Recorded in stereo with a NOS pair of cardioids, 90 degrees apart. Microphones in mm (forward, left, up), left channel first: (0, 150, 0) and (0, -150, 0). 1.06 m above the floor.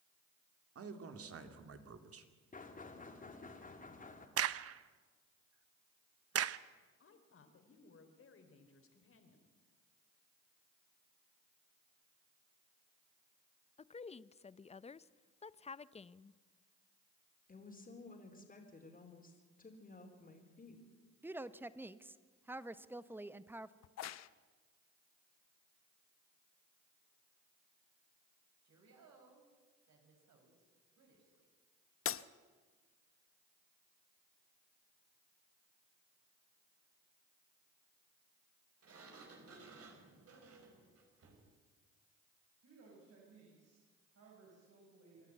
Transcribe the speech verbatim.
I have gone aside from my purpose. I thought that you were a very dangerous companion. Agreed, said the others. Let's have a game. It was so unexpected, it almost took me off my feet. Judo techniques, however skillfully and powerful. Cheerio, said his host, Britishly. Judo techniques, however skillfully and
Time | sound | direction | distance
0.8 | a man speaking | 55° right | 2.5 m
2.5 | knocking | 30° left | 3 m
4.4 | a crack | 55° right | 0.8 m
7.0 | a woman speaking | 50° left | 4 m
13.8 | a woman speaking | 20° left | 0.6 m
17.5 | a woman speaking | 30° left | 4 m
21.2 | a woman speaking | 5° right | 1.0 m
23.8 | a crack | 65° left | 0.7 m
28.6 | a woman speaking | 65° right | 6 m
32.0 | breaking glass | 50° left | 0.7 m
38.8 | a sliding door | 55° right | 5 m
42.6 | a woman speaking | 60° right | 8.5 m